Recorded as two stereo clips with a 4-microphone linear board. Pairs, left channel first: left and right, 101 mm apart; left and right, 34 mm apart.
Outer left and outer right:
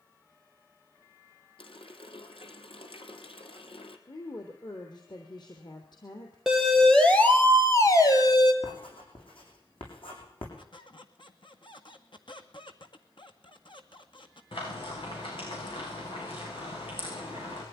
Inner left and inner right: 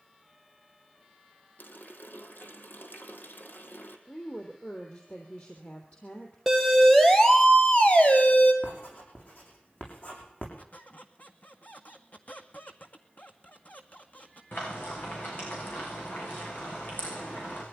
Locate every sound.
1.6 s a running tap: 70° left (ahead or behind), 2.5 m
4.1 s a woman speaking: 45° left (ahead or behind), 3.5 m
6.5 s a siren: 5° right (ahead or behind), 3 m; by 8.5 s 50° left (ahead or behind), 3 m
8.6 s writing: 65° left (ahead or behind), 7.5 m
10.6 s a squeak: 55° left (ahead or behind), 1.8 m
14.5 s frying: 65° left (ahead or behind), 8.5 m